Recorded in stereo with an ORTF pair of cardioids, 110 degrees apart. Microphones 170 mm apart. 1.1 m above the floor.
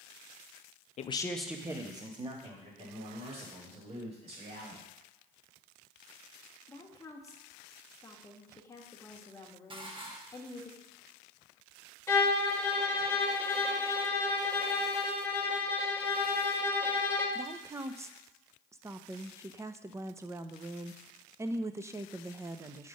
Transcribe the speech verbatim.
It was sheer stupidity, since nothing would have been more merciful than to lose this reality. That accounts. Stopping to cast a glance around the room, and he was... That accounts. Stopping, she cast a glance around the room, ending with a shake of the head and a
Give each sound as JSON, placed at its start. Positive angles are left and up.
{"t": 1.0, "sound": "a man speaking", "azimuth_deg": 45, "distance_m": 0.7}
{"t": 6.7, "sound": "a woman speaking", "azimuth_deg": 20, "distance_m": 1.7}
{"t": 9.7, "sound": "dishes clattering", "azimuth_deg": -30, "distance_m": 1.2}
{"t": 12.1, "sound": "a violin", "azimuth_deg": 15, "distance_m": 1.9}
{"t": 17.4, "sound": "a woman speaking", "azimuth_deg": -15, "distance_m": 0.5}